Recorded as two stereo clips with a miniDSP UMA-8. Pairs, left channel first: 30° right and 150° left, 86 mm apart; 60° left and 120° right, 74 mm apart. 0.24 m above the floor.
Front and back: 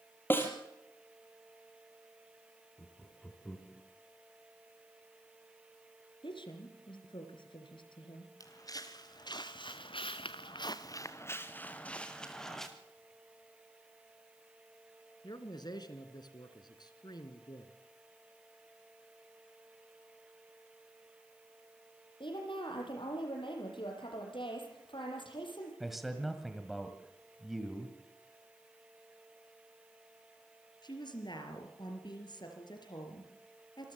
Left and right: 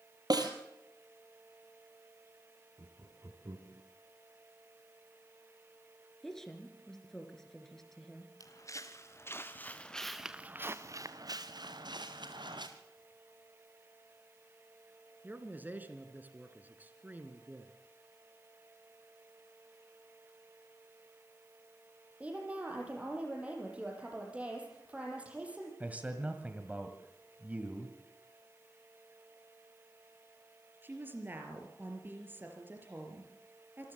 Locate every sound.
0.3 s a snare drum: 95° right, 3 m
2.8 s laughter: 95° right, 2 m
6.2 s a woman speaking: 25° right, 3.5 m
8.4 s footsteps: 20° left, 3 m; by 12.7 s 115° right, 3.5 m
15.2 s a man speaking: 55° right, 2.5 m
22.2 s a woman speaking: 45° right, 7 m
25.8 s a man speaking: 125° right, 1.7 m
30.8 s a woman speaking: 60° right, 4 m